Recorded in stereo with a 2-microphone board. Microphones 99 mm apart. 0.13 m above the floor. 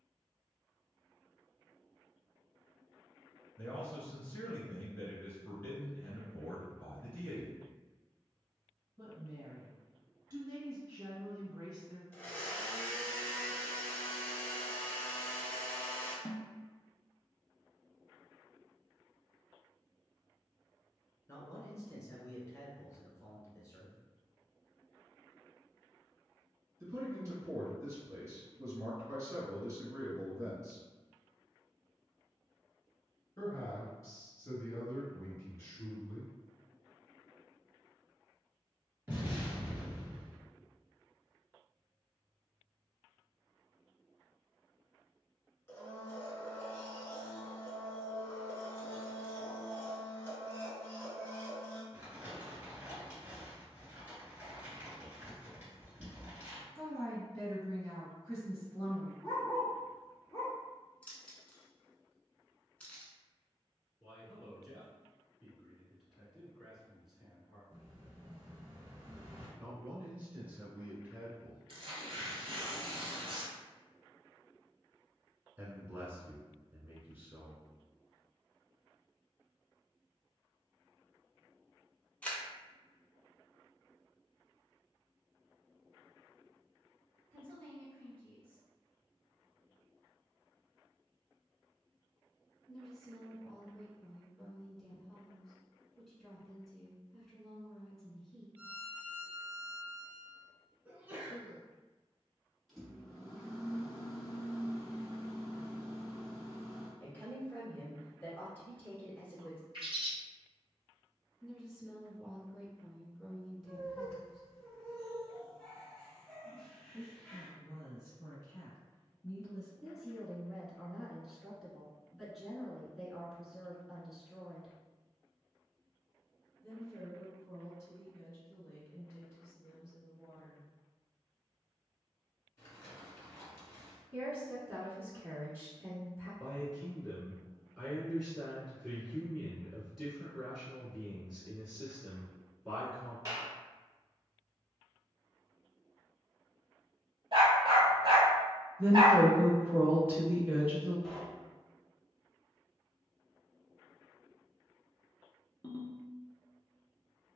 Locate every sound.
3.6 s a man speaking: 20° left (ahead or behind), 1.6 m
9.0 s a woman speaking: 30° right (ahead or behind), 1.8 m
12.1 s a blender: 25° left (ahead or behind), 0.8 m
16.2 s a snare drum: 30° left (ahead or behind), 0.7 m
21.3 s a man speaking: 30° left (ahead or behind), 1.2 m
26.8 s a man speaking: 30° right (ahead or behind), 1.7 m
33.4 s a man speaking: 30° left (ahead or behind), 1.8 m
39.1 s an explosion: 20° right (ahead or behind), 1.9 m
45.7 s a blender: 25° left (ahead or behind), 0.7 m
51.9 s crumpling: 15° right (ahead or behind), 2.0 m
56.8 s a woman speaking: 30° left (ahead or behind), 1.9 m
59.2 s a dog barking: 35° left (ahead or behind), 1.1 m
61.0 s keys jangling: 15° left (ahead or behind), 0.7 m
64.0 s a man speaking: 5° right (ahead or behind), 1.6 m
67.7 s an explosion: 35° right (ahead or behind), 1.2 m
69.6 s a man speaking: 20° right (ahead or behind), 1.4 m
71.7 s tearing paper: 65° right (ahead or behind), 1.1 m
75.6 s a man speaking: 20° right (ahead or behind), 1.5 m
82.2 s a camera shutter: 15° left (ahead or behind), 0.6 m
87.3 s a woman speaking: 15° left (ahead or behind), 1.9 m
92.7 s a woman speaking: centre (ahead or behind), 1.0 m
98.6 s a violin: 15° right (ahead or behind), 0.7 m
100.8 s a sneeze: 20° right (ahead or behind), 1.3 m
102.7 s a microwave: centre (ahead or behind), 1.3 m
107.0 s a woman speaking: 20° left (ahead or behind), 1.4 m
109.7 s a bird: 60° right (ahead or behind), 0.9 m
111.4 s a woman speaking: 5° right (ahead or behind), 1.1 m
113.7 s laughter: 10° left (ahead or behind), 1.0 m
116.9 s a woman speaking: 30° left (ahead or behind), 1.9 m
119.8 s a woman speaking: centre (ahead or behind), 1.3 m
126.6 s a woman speaking: 30° left (ahead or behind), 1.6 m
132.6 s crumpling: 25° left (ahead or behind), 1.7 m
134.1 s a woman speaking: 25° right (ahead or behind), 1.1 m
136.4 s a man speaking: centre (ahead or behind), 1.8 m
143.2 s a clap: 30° right (ahead or behind), 1.6 m
147.3 s a dog barking: 55° right (ahead or behind), 1.0 m
148.8 s a woman speaking: 20° right (ahead or behind), 1.2 m
151.0 s knocking: 5° left (ahead or behind), 1.0 m
155.6 s a ringtone: 45° left (ahead or behind), 0.7 m